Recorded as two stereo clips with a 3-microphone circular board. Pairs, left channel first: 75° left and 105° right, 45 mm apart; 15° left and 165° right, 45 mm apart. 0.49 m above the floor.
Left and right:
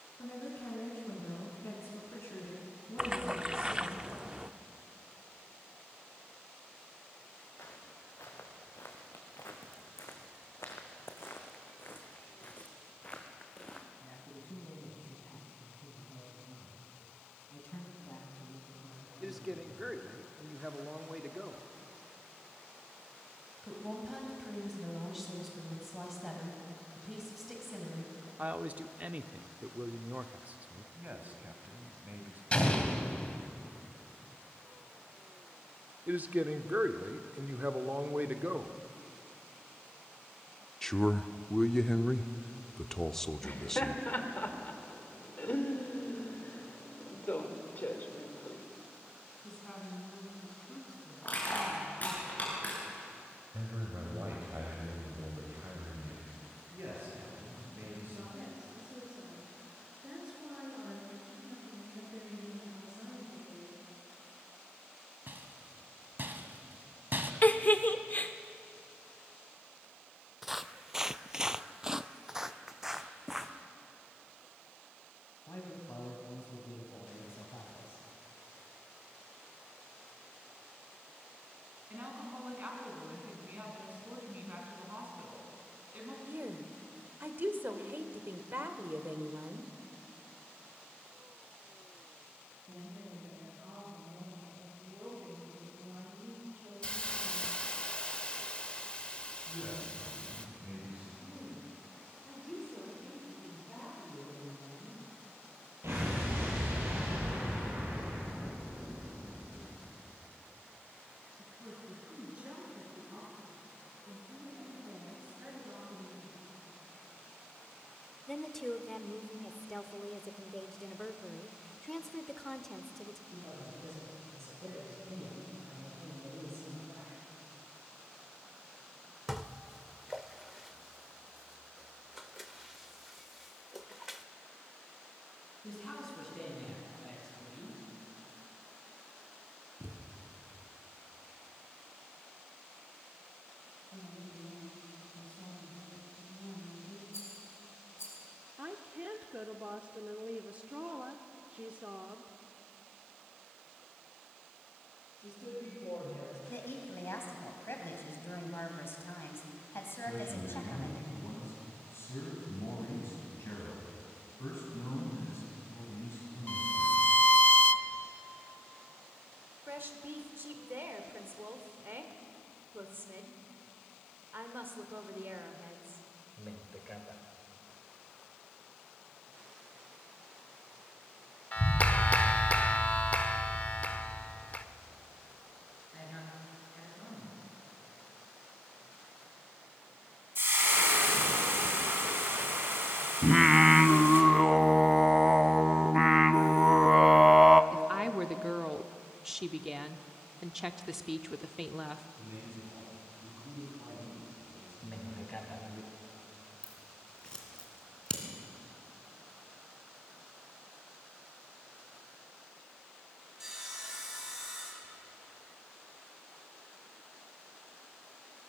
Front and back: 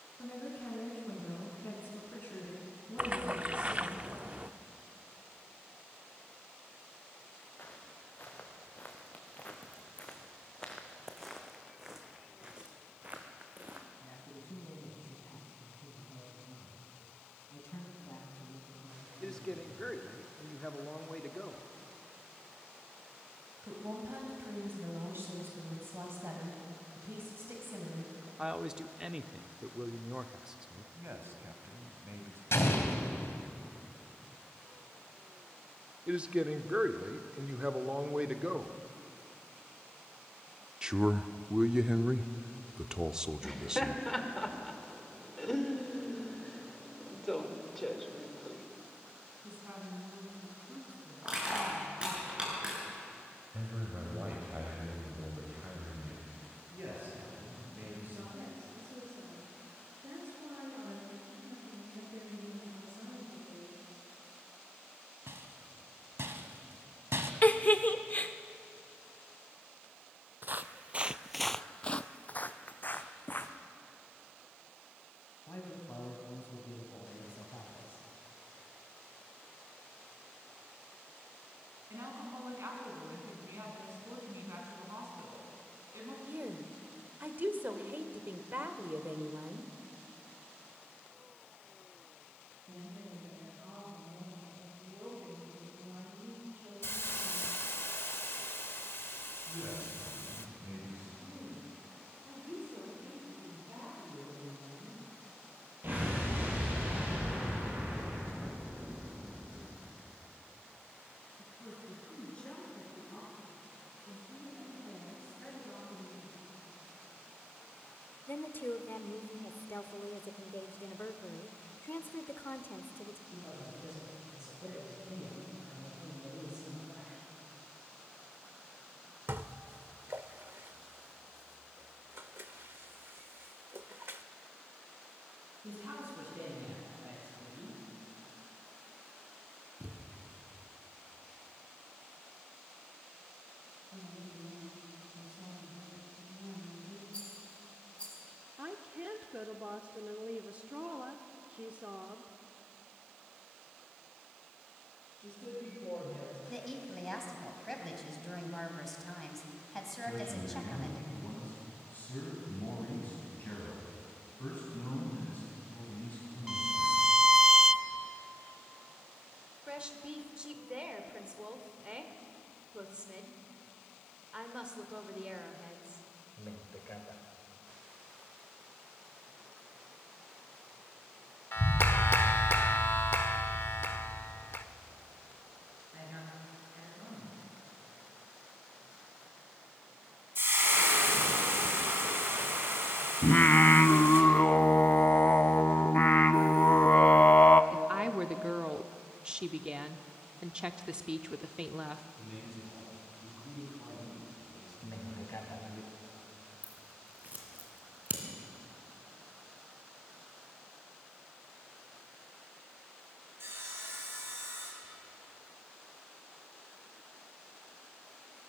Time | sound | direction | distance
0.2 | a woman speaking | 65° left | 4.5 m
3.0 | a splash | 160° right | 0.6 m
7.6 | footsteps | 55° left | 4.5 m
14.0 | a man speaking | 30° left | 3.5 m
19.2 | a man speaking | 20° right | 1.1 m
23.6 | a woman speaking | 170° left | 3 m
28.4 | a man speaking | 105° right | 0.8 m
30.9 | a man speaking | 150° right | 2.5 m
32.5 | an explosion | 15° left | 2 m
36.1 | a man speaking | 115° right | 1.0 m
40.8 | a man speaking | 140° left | 0.7 m
43.4 | laughter | 100° left | 2.0 m
49.4 | a woman speaking | 145° left | 4.5 m
51.2 | crushing | 125° left | 6.5 m
53.5 | a man speaking | 120° right | 2.5 m
56.7 | a man speaking | 130° right | 8.5 m
58.3 | a woman speaking | 175° right | 7 m
65.3 | a rattle | 145° right | 1.4 m
67.4 | a giggle | 50° left | 0.8 m
70.4 | footsteps | 175° left | 0.7 m
75.5 | a man speaking | 50° left | 3 m
81.9 | a woman speaking | 155° right | 4.5 m
86.2 | a woman speaking | 130° right | 1.5 m
92.7 | a woman speaking | 130° right | 8 m
96.8 | a hiss | 15° left | 1.2 m
99.5 | a man speaking | 165° right | 6 m
101.2 | a woman speaking | 160° left | 9.5 m
105.8 | an explosion | 125° right | 8.5 m
111.4 | a woman speaking | 55° right | 8 m
118.3 | a woman speaking | straight ahead | 1.1 m
123.3 | a man speaking | 90° right | 8.5 m
129.3 | dishes clattering | 170° left | 0.8 m
135.6 | a man speaking | 155° left | 6 m
139.8 | a thud | 120° right | 3 m
143.9 | a woman speaking | 135° left | 3.5 m
147.1 | a rattle | 80° left | 4.5 m
148.6 | a woman speaking | 135° right | 0.9 m
155.2 | a woman speaking | 80° left | 8 m
156.5 | a woman speaking | 100° left | 3 m
160.0 | a man speaking | 60° left | 4 m
166.5 | a violin | 120° left | 0.6 m
169.7 | a woman speaking | 105° right | 1.8 m
176.4 | a man speaking | 15° right | 2.5 m
181.5 | a clap | 30° left | 0.8 m
185.9 | a man speaking | 155° left | 7.5 m
190.3 | frying | 135° right | 2.5 m
193.2 | singing | 25° right | 0.6 m
197.7 | a woman speaking | 175° right | 0.7 m
202.2 | a man speaking | 75° right | 5.5 m
204.8 | a man speaking | straight ahead | 3 m
206.6 | scissors | 145° left | 3 m
213.4 | sawing | 175° left | 4 m